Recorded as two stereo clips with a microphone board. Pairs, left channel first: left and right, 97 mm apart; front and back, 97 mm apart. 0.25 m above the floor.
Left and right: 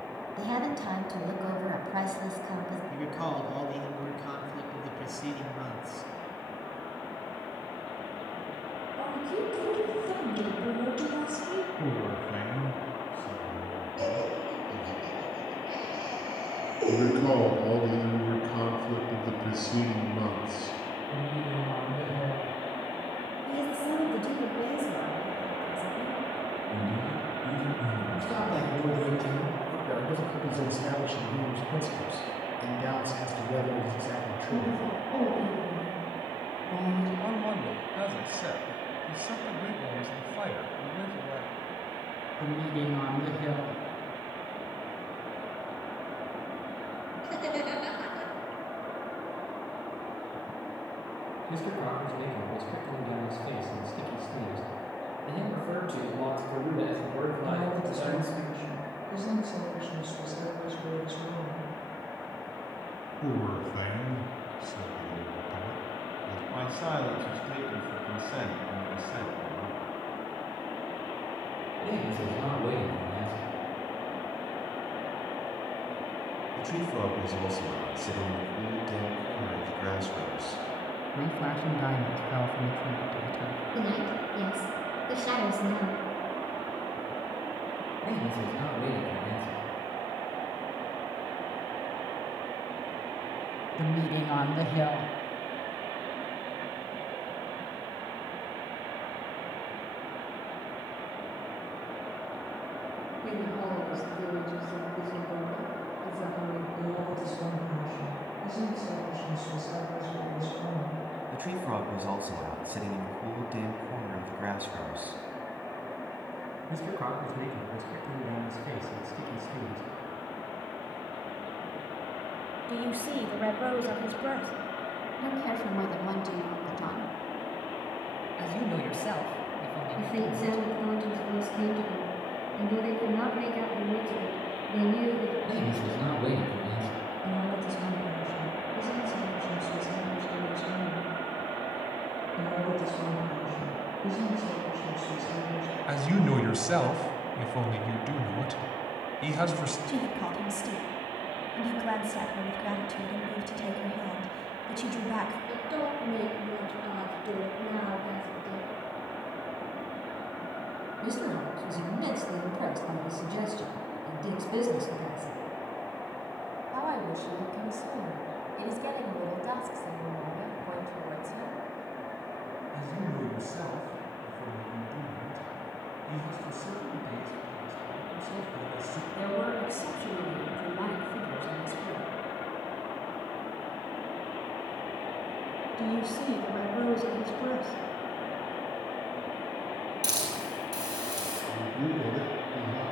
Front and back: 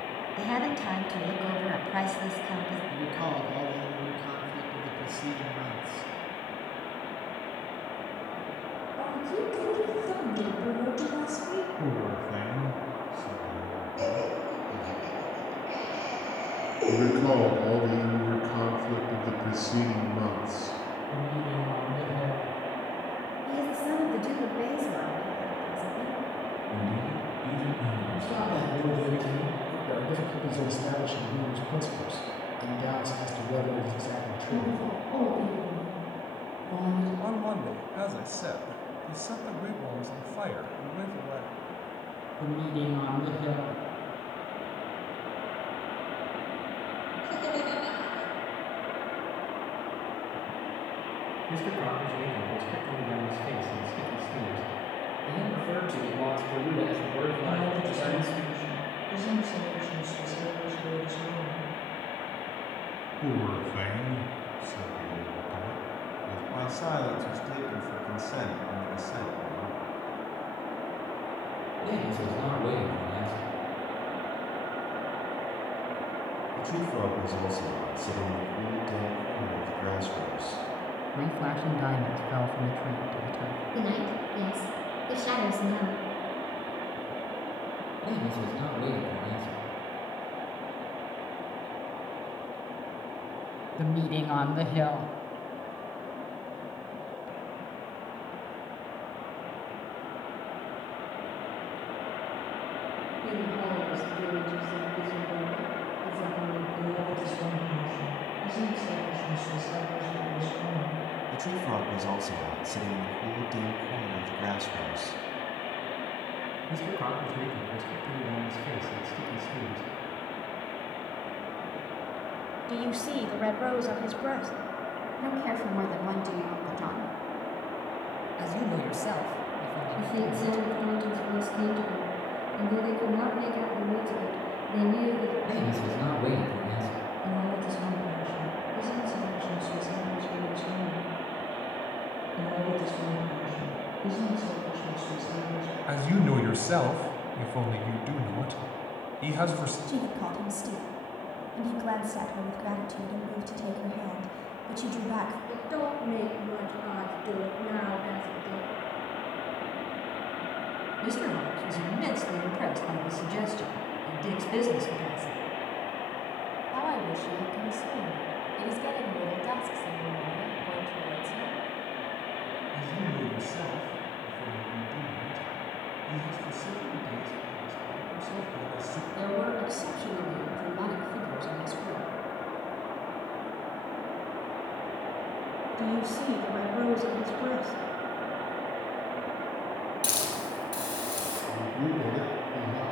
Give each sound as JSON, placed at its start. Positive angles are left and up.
{"t": 0.4, "sound": "a woman speaking", "azimuth_deg": -100, "distance_m": 1.8}
{"t": 2.9, "sound": "a man speaking", "azimuth_deg": 180, "distance_m": 2.0}
{"t": 9.0, "sound": "a woman speaking", "azimuth_deg": -55, "distance_m": 5.0}
{"t": 11.8, "sound": "a man speaking", "azimuth_deg": 150, "distance_m": 1.4}
{"t": 14.0, "sound": "laughter", "azimuth_deg": -120, "distance_m": 6.0}
{"t": 16.9, "sound": "a man speaking", "azimuth_deg": 50, "distance_m": 3.0}
{"t": 21.1, "sound": "a woman speaking", "azimuth_deg": 20, "distance_m": 7.5}
{"t": 23.5, "sound": "a woman speaking", "azimuth_deg": 100, "distance_m": 4.5}
{"t": 26.7, "sound": "a man speaking", "azimuth_deg": -80, "distance_m": 4.0}
{"t": 28.2, "sound": "a man speaking", "azimuth_deg": 5, "distance_m": 6.5}
{"t": 29.9, "sound": "a man speaking", "azimuth_deg": -20, "distance_m": 3.5}
{"t": 34.5, "sound": "a woman speaking", "azimuth_deg": 10, "distance_m": 6.5}
{"t": 37.2, "sound": "a man speaking", "azimuth_deg": -145, "distance_m": 1.0}
{"t": 42.4, "sound": "a woman speaking", "azimuth_deg": 5, "distance_m": 3.5}
{"t": 47.2, "sound": "laughter", "azimuth_deg": -5, "distance_m": 4.0}
{"t": 51.5, "sound": "a man speaking", "azimuth_deg": 110, "distance_m": 4.5}
{"t": 55.3, "sound": "a man speaking", "azimuth_deg": -80, "distance_m": 5.5}
{"t": 57.4, "sound": "a woman speaking", "azimuth_deg": -60, "distance_m": 7.0}
{"t": 63.2, "sound": "a man speaking", "azimuth_deg": 65, "distance_m": 2.0}
{"t": 66.5, "sound": "a man speaking", "azimuth_deg": -25, "distance_m": 1.9}
{"t": 71.8, "sound": "a man speaking", "azimuth_deg": -20, "distance_m": 6.5}
{"t": 76.6, "sound": "a man speaking", "azimuth_deg": 5, "distance_m": 3.0}
{"t": 81.2, "sound": "a man speaking", "azimuth_deg": 135, "distance_m": 1.0}
{"t": 83.8, "sound": "a woman speaking", "azimuth_deg": -135, "distance_m": 3.0}
{"t": 88.0, "sound": "a man speaking", "azimuth_deg": 20, "distance_m": 4.0}
{"t": 93.8, "sound": "a woman speaking", "azimuth_deg": 65, "distance_m": 1.1}
{"t": 103.2, "sound": "a woman speaking", "azimuth_deg": 5, "distance_m": 5.5}
{"t": 106.8, "sound": "a woman speaking", "azimuth_deg": -40, "distance_m": 6.0}
{"t": 111.3, "sound": "a man speaking", "azimuth_deg": -155, "distance_m": 1.4}
{"t": 116.7, "sound": "a man speaking", "azimuth_deg": -140, "distance_m": 2.0}
{"t": 122.7, "sound": "a woman speaking", "azimuth_deg": -115, "distance_m": 1.0}
{"t": 125.2, "sound": "a woman speaking", "azimuth_deg": 125, "distance_m": 1.9}
{"t": 128.4, "sound": "a man speaking", "azimuth_deg": 25, "distance_m": 1.2}
{"t": 130.0, "sound": "a woman speaking", "azimuth_deg": -165, "distance_m": 2.5}
{"t": 135.4, "sound": "a man speaking", "azimuth_deg": -55, "distance_m": 4.0}
{"t": 137.2, "sound": "a woman speaking", "azimuth_deg": 140, "distance_m": 3.0}
{"t": 142.4, "sound": "a woman speaking", "azimuth_deg": -140, "distance_m": 2.5}
{"t": 145.9, "sound": "a man speaking", "azimuth_deg": -165, "distance_m": 1.3}
{"t": 149.9, "sound": "a woman speaking", "azimuth_deg": 175, "distance_m": 1.3}
{"t": 155.5, "sound": "a woman speaking", "azimuth_deg": -65, "distance_m": 3.0}
{"t": 161.0, "sound": "a woman speaking", "azimuth_deg": -80, "distance_m": 2.0}
{"t": 166.7, "sound": "a woman speaking", "azimuth_deg": -45, "distance_m": 1.5}
{"t": 172.7, "sound": "a man speaking", "azimuth_deg": -135, "distance_m": 2.0}
{"t": 179.1, "sound": "a woman speaking", "azimuth_deg": 150, "distance_m": 2.5}
{"t": 185.8, "sound": "a woman speaking", "azimuth_deg": 130, "distance_m": 2.5}
{"t": 190.0, "sound": "a hiss", "azimuth_deg": -135, "distance_m": 3.0}
{"t": 191.5, "sound": "a man speaking", "azimuth_deg": -145, "distance_m": 3.5}